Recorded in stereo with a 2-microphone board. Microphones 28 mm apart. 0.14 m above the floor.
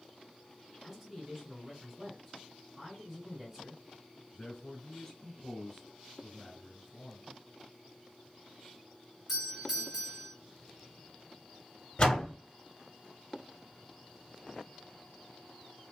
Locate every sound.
0.8 s a man speaking: 10° right (ahead or behind), 2 m
4.3 s a man speaking: 30° left (ahead or behind), 1.6 m
9.3 s a doorbell: 15° right (ahead or behind), 1.8 m
12.0 s a door slam: 35° left (ahead or behind), 1.3 m